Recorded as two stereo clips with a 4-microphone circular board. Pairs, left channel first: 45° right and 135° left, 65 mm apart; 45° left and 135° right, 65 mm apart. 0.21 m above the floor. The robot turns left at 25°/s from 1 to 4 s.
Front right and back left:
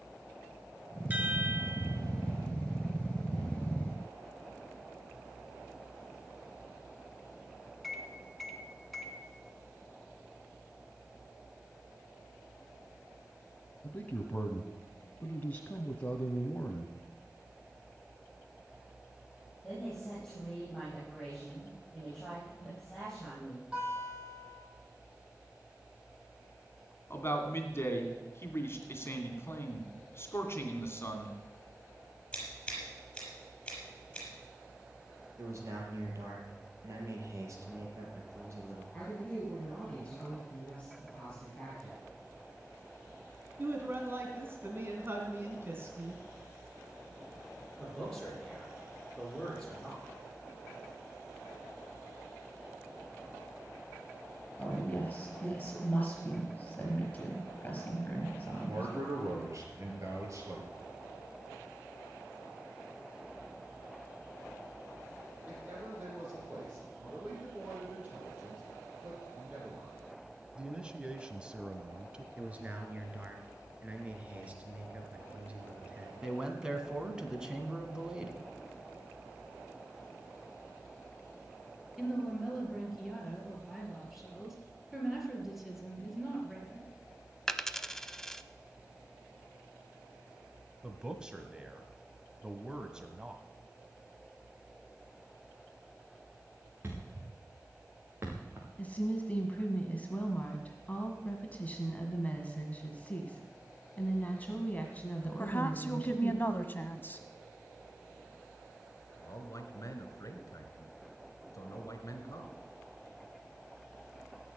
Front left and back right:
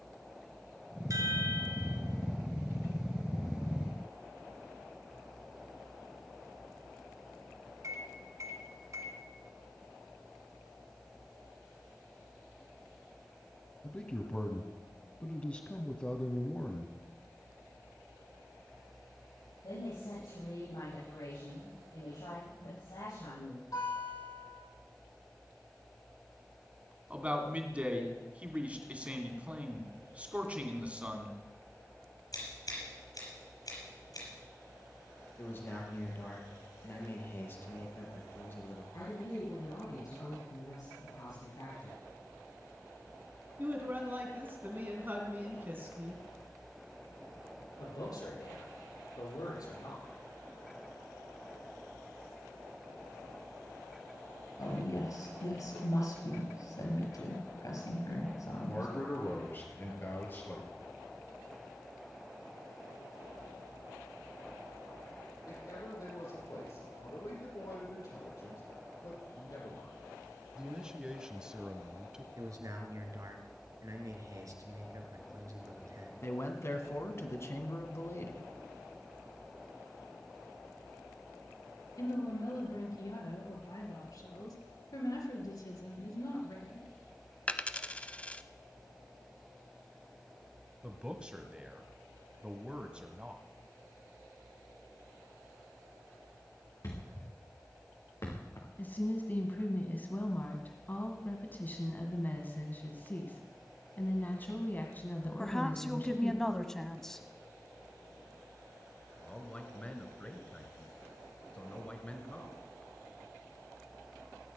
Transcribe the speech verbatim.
I beg your pardon, but it has come without any warning. Then they sent to read my declaration, and they tried to put that on me. About midday, he reached a sandy plain, scorching in the sun. It was now near dark, and I made haste to make up my clothes a little. I could believe when the audience coming from the rest of the cosmic factor. You would run like this to me and hug me and kiss me. The books are there. The words are not. Oh, yes, yes, it must be, said Mitchell, pressing her in his arms. Margaret arose and bowed slightly. If ever there was a place utterly devoid of intelligence, but never mind. The initiation ceremony took place. It was now near dark, and I made haste to make up my clothes a little head. They went therefore to the chamber of the lady. In the Hormella Branchiata, or bivalve shells, hermaphroditism is not rare. The books are there. The words are not. As soon as the improvement is well marked, all repetition of the medicine should cease, and the natural reaction of the Perhaps you'll give me another chance. All white men are afraid, I think. So no white men come.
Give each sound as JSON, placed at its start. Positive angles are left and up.
{"t": 1.1, "sound": "a chime", "azimuth_deg": -160, "distance_m": 2.5}
{"t": 7.8, "sound": "a microwave", "azimuth_deg": -130, "distance_m": 1.9}
{"t": 13.8, "sound": "a man speaking", "azimuth_deg": -10, "distance_m": 1.1}
{"t": 19.6, "sound": "a woman speaking", "azimuth_deg": 40, "distance_m": 8.0}
{"t": 23.7, "sound": "a guitar", "azimuth_deg": 60, "distance_m": 8.0}
{"t": 27.1, "sound": "a man speaking", "azimuth_deg": -70, "distance_m": 2.0}
{"t": 32.3, "sound": "scissors", "azimuth_deg": 30, "distance_m": 6.0}
{"t": 35.4, "sound": "a man speaking", "azimuth_deg": 95, "distance_m": 4.5}
{"t": 38.9, "sound": "a man speaking", "azimuth_deg": 30, "distance_m": 5.0}
{"t": 43.6, "sound": "a man speaking", "azimuth_deg": 175, "distance_m": 2.0}
{"t": 47.8, "sound": "a man speaking", "azimuth_deg": 40, "distance_m": 6.5}
{"t": 54.6, "sound": "a woman speaking", "azimuth_deg": 25, "distance_m": 4.5}
{"t": 58.7, "sound": "a man speaking", "azimuth_deg": 100, "distance_m": 4.0}
{"t": 65.5, "sound": "a man speaking", "azimuth_deg": 70, "distance_m": 5.5}
{"t": 70.5, "sound": "a man speaking", "azimuth_deg": 175, "distance_m": 1.0}
{"t": 72.4, "sound": "a man speaking", "azimuth_deg": -155, "distance_m": 2.5}
{"t": 76.2, "sound": "a man speaking", "azimuth_deg": 60, "distance_m": 1.9}
{"t": 82.0, "sound": "a woman speaking", "azimuth_deg": 50, "distance_m": 3.5}
{"t": 87.5, "sound": "a dropped coin", "azimuth_deg": 25, "distance_m": 0.6}
{"t": 90.8, "sound": "a man speaking", "azimuth_deg": -175, "distance_m": 1.1}
{"t": 96.8, "sound": "a thud", "azimuth_deg": 85, "distance_m": 4.5}
{"t": 98.8, "sound": "a woman speaking", "azimuth_deg": 5, "distance_m": 1.8}
{"t": 105.4, "sound": "a woman speaking", "azimuth_deg": -35, "distance_m": 1.2}
{"t": 109.2, "sound": "a man speaking", "azimuth_deg": -25, "distance_m": 2.0}